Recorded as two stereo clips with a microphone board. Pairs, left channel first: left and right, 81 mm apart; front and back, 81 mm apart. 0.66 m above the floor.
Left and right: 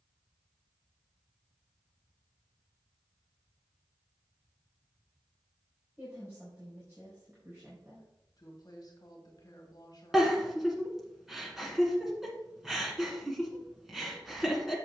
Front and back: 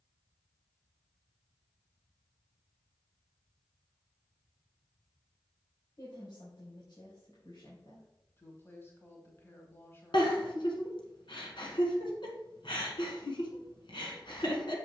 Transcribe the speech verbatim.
Give him something, bitches. Like bruschetta. to a place called the Père Blanchard.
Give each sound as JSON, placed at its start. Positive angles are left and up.
{"t": 6.0, "sound": "a woman speaking", "azimuth_deg": -25, "distance_m": 3.5}
{"t": 8.4, "sound": "a woman speaking", "azimuth_deg": 60, "distance_m": 1.6}
{"t": 10.1, "sound": "a giggle", "azimuth_deg": -5, "distance_m": 1.6}